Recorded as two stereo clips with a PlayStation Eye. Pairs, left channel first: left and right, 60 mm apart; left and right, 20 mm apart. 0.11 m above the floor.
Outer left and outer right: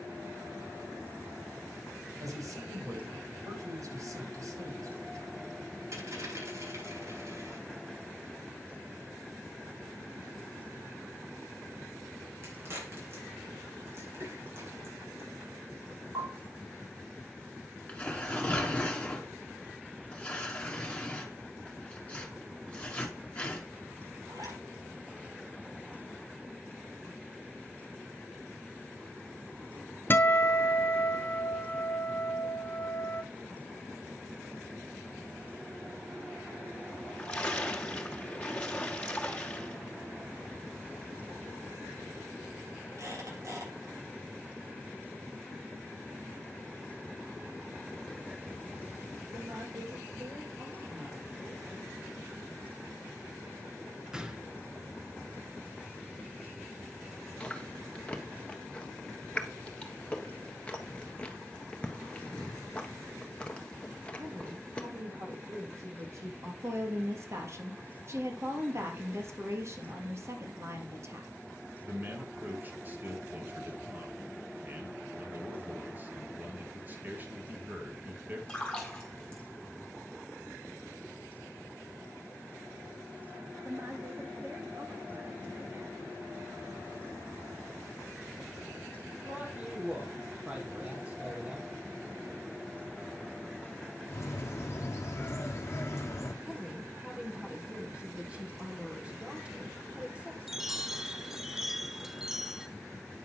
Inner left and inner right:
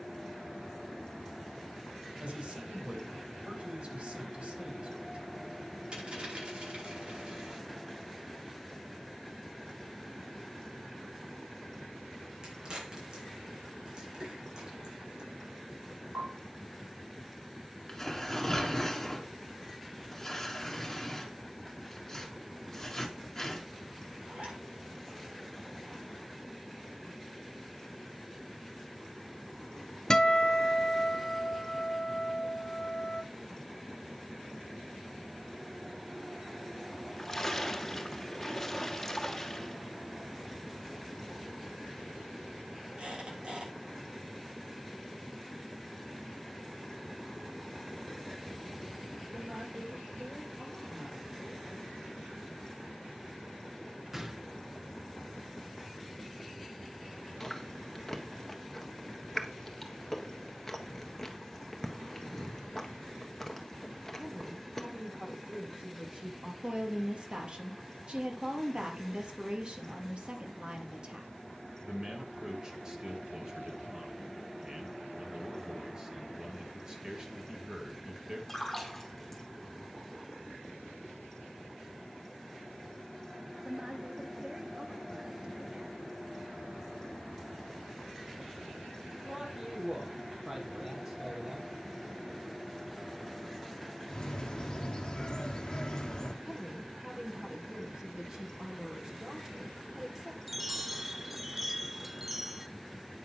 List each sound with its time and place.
2.2 s a man speaking: 70° right (ahead or behind), 4.5 m
5.9 s a dropped coin: 55° right (ahead or behind), 8.5 m
12.4 s a crack: 45° right (ahead or behind), 6 m
17.9 s tearing paper: 20° left (ahead or behind), 2 m
24.3 s a zipper: 80° right, 7.5 m
30.1 s a guitar: 40° left (ahead or behind), 0.6 m
36.9 s a splash: 20° left (ahead or behind), 1.6 m
43.0 s a squeak: 60° right (ahead or behind), 7 m
49.3 s a woman speaking: 65° right (ahead or behind), 3.5 m
54.1 s a gunshot: 15° right (ahead or behind), 1.0 m
57.4 s chewing: 20° left (ahead or behind), 1.3 m
64.2 s a woman speaking: 60° right (ahead or behind), 5.5 m
66.6 s a woman speaking: 55° right (ahead or behind), 2.5 m
71.8 s a man speaking: 35° right (ahead or behind), 2.5 m
78.5 s a splash: 15° left (ahead or behind), 3.5 m
83.7 s a woman speaking: 40° right (ahead or behind), 1.4 m
89.2 s a man speaking: 25° right (ahead or behind), 4 m
94.1 s a bird: 45° left (ahead or behind), 1.3 m
96.4 s a woman speaking: 20° right (ahead or behind), 2.5 m
100.5 s a chime: 5° right (ahead or behind), 0.8 m